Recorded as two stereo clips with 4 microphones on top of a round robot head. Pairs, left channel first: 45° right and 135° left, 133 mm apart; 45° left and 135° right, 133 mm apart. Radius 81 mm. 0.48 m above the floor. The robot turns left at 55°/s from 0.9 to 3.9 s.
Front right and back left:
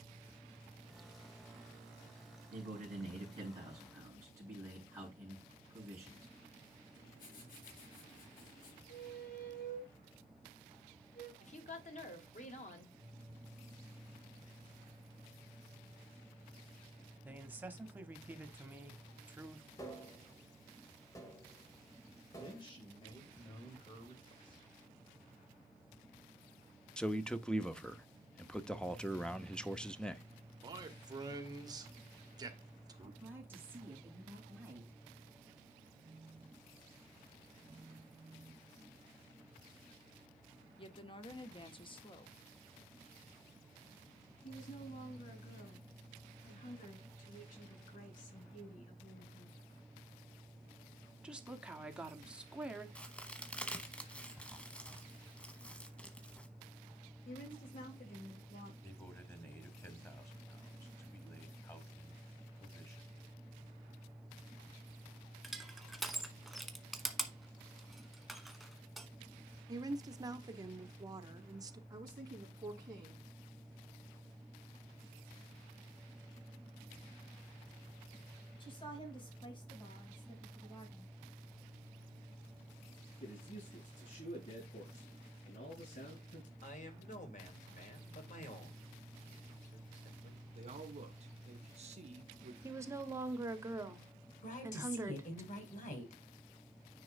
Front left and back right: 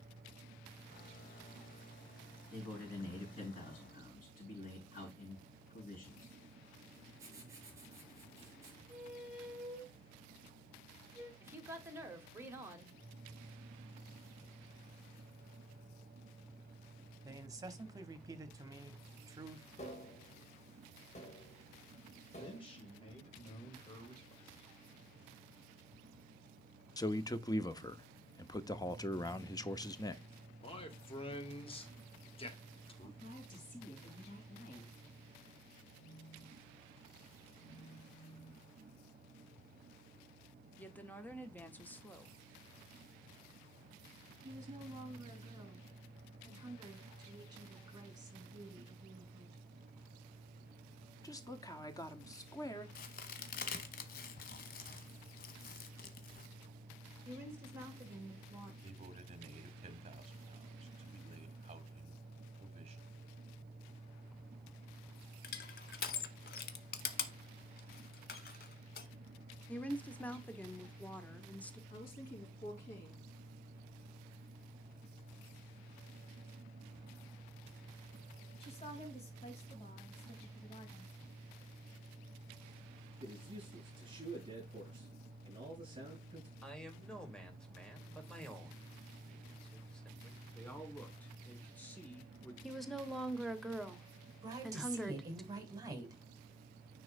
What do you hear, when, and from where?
2.5 s a man speaking: 140° left, 4.5 m; by 6.3 s 60° left, 4.5 m
6.9 s writing: 70° right, 5 m
8.9 s a squeak: 55° right, 6.5 m
11.4 s a woman speaking: 65° right, 1.9 m
17.2 s a man speaking: 165° right, 1.0 m
19.8 s tapping: 15° left, 1.9 m
22.4 s a man speaking: straight ahead, 2 m
27.0 s a man speaking: 30° left, 0.8 m
30.6 s a man speaking: 80° left, 1.8 m
33.2 s a woman speaking: 55° left, 4.5 m
36.0 s a phone buzzing: 95° left, 1.2 m
40.8 s a woman speaking: 25° right, 1.3 m
44.4 s a woman speaking: 75° right, 5 m
51.2 s a woman speaking: 60° left, 1.4 m
53.0 s a crack: 35° left, 0.9 m
57.2 s a woman speaking: 60° right, 5.5 m
58.8 s a man speaking: 110° right, 1.2 m
65.4 s crushing: 45° left, 0.9 m
69.7 s a woman speaking: 115° left, 1.0 m
71.9 s a woman speaking: 55° left, 3.5 m
78.6 s a woman speaking: 5° left, 3.5 m
83.2 s a man speaking: 80° right, 5.5 m
86.6 s a man speaking: 40° right, 2.5 m
90.5 s a man speaking: 120° left, 1.9 m
92.6 s a woman speaking: 135° left, 1.2 m
94.4 s a woman speaking: 70° right, 3 m